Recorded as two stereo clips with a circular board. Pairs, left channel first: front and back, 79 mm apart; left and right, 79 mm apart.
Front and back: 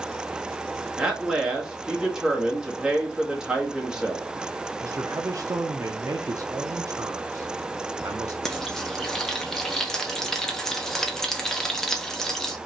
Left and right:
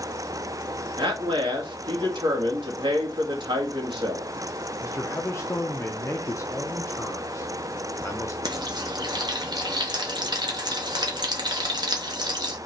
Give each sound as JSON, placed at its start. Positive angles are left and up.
{"t": 1.0, "sound": "a man speaking", "azimuth_deg": -100, "distance_m": 1.7}
{"t": 4.8, "sound": "a man speaking", "azimuth_deg": 140, "distance_m": 0.6}
{"t": 8.4, "sound": "frying", "azimuth_deg": -85, "distance_m": 1.1}